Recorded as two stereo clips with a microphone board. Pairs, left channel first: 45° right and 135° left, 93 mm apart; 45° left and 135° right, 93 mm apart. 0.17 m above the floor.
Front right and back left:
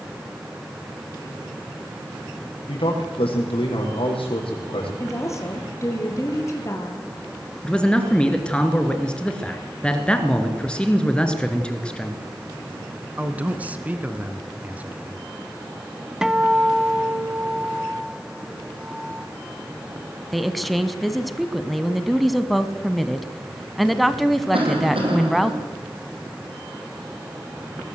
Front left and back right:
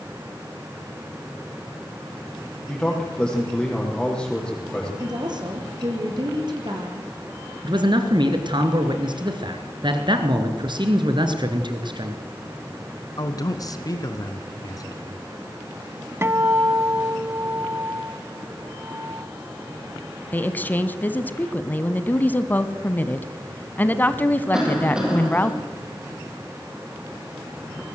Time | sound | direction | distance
2.7 | a man speaking | 40° right | 7.5 m
5.0 | a woman speaking | 100° right | 4.5 m
7.6 | a man speaking | 125° right | 2.5 m
13.2 | a man speaking | 65° left | 2.0 m
16.2 | a guitar | 150° right | 0.8 m
20.3 | a woman speaking | 45° left | 1.2 m
24.5 | a cough | 140° left | 5.5 m